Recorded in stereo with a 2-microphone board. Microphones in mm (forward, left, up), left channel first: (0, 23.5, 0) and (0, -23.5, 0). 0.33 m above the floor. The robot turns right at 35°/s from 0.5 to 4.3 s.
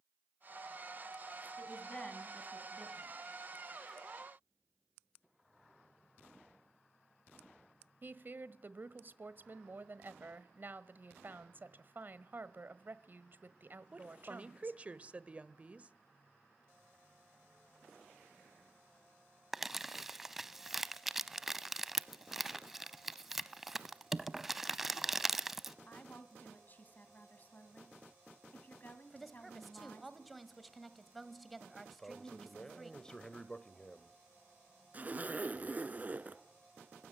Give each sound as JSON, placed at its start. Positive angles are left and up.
{"t": 1.6, "sound": "a woman speaking", "azimuth_deg": 145, "distance_m": 3.0}
{"t": 8.0, "sound": "a woman speaking", "side_deg": -45, "distance_m": 1.3}
{"t": 13.9, "sound": "a woman speaking", "side_deg": -30, "distance_m": 1.0}
{"t": 19.5, "sound": "crumpling", "side_deg": -5, "distance_m": 0.6}
{"t": 25.9, "sound": "a woman speaking", "side_deg": 40, "distance_m": 1.9}
{"t": 29.1, "sound": "a woman speaking", "side_deg": 0, "distance_m": 1.6}
{"t": 31.9, "sound": "a man speaking", "side_deg": 15, "distance_m": 1.1}
{"t": 34.9, "sound": "a zipper", "side_deg": -35, "distance_m": 1.1}